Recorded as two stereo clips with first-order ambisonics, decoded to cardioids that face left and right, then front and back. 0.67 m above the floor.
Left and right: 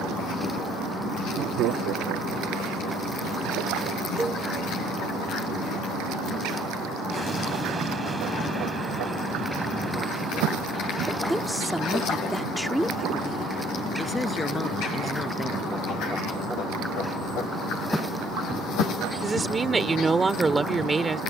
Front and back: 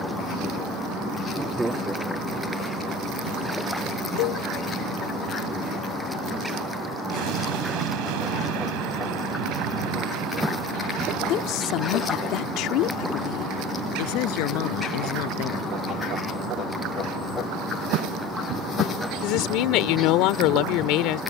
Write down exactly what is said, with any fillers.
There's someone at that tree. He says your mom is not there. Does this mean that you no longer love your maid as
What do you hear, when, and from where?
1.2 s laughter: 100° right
4.2 s a cowbell: 10° right
7.1 s an explosion: 170° right
11.3 s a woman speaking: straight ahead
14.0 s a man speaking: 10° left
19.2 s a woman speaking: 15° right